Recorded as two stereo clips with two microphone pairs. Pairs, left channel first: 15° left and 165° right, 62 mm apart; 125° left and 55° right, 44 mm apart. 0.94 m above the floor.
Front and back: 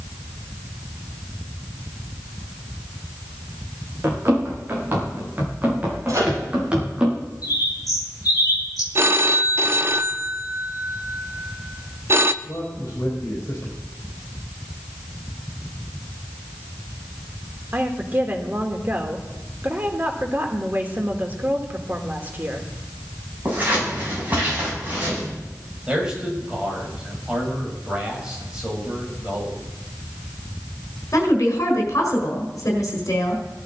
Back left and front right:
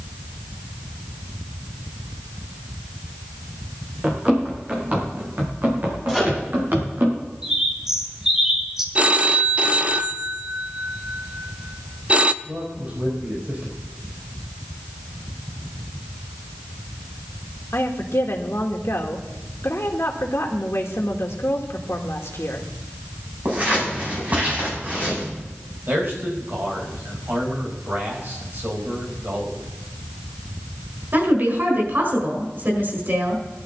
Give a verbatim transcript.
I have forgiven long ago, but I have not forgotten the way some of those girls performed last year. There stood guards in armor of brass and silver and gold. That would be hardly possible, said Missus Dale.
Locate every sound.
4.0 s running footsteps: 115° right, 7 m; by 7.1 s 90° right, 7.5 m
6.1 s a microwave: 130° right, 8.5 m
7.4 s a bird: 20° left, 2.5 m
8.9 s a phone ringing: 120° right, 0.5 m
12.4 s a man speaking: 15° right, 4 m
17.7 s a woman speaking: 135° left, 2 m
23.4 s scissors: 105° right, 8 m
25.9 s a man speaking: 90° right, 5 m
31.1 s a woman speaking: 15° right, 4.5 m